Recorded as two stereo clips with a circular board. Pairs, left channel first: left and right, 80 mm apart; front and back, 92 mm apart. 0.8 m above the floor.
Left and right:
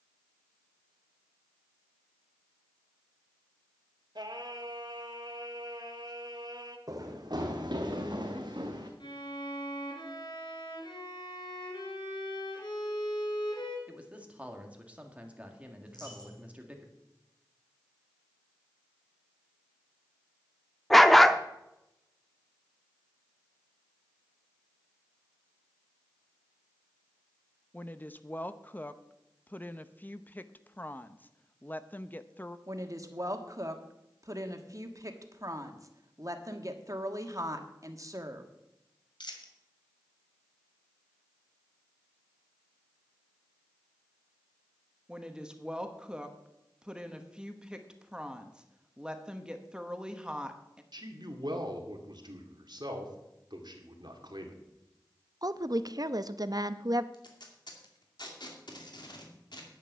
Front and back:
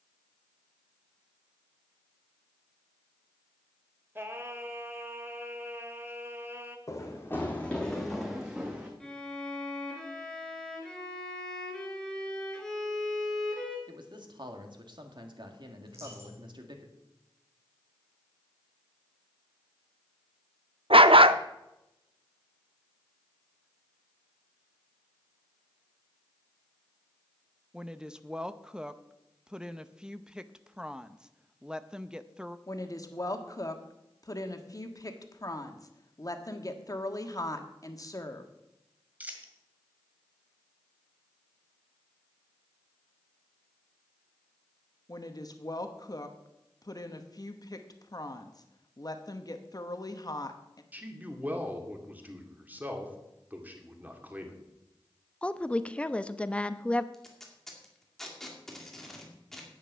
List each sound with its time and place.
4.2 s singing: 115° right, 1.4 m
6.9 s running footsteps: 50° right, 2.0 m; by 8.9 s 105° right, 2.5 m
9.0 s a violin: 85° left, 2.5 m
13.9 s a man speaking: 160° right, 1.8 m
15.8 s a dropped coin: 120° left, 5 m
20.9 s a dog barking: straight behind, 0.6 m
27.7 s a woman speaking: 110° left, 0.6 m
32.7 s a woman speaking: 45° right, 1.3 m
39.2 s a dropped coin: 105° left, 1.8 m
45.1 s a woman speaking: 15° right, 1.1 m
50.9 s a man speaking: 110° right, 2.0 m
55.4 s a woman speaking: 75° right, 0.6 m
57.1 s tape being pulled: 85° left, 2 m